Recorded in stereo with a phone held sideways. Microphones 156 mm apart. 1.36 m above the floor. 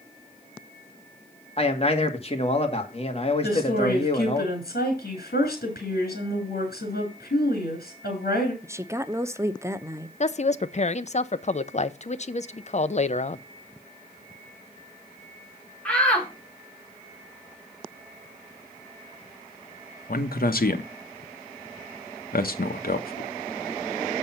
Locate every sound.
1.6 s a man speaking: 40° left (ahead or behind), 1.9 m
3.4 s a woman speaking: 80° left, 3.5 m
8.6 s a woman speaking: 20° right (ahead or behind), 0.7 m
10.2 s a woman speaking: 45° left (ahead or behind), 0.6 m
15.8 s a shout: 10° left (ahead or behind), 3 m
20.1 s a man speaking: 70° left (ahead or behind), 1.2 m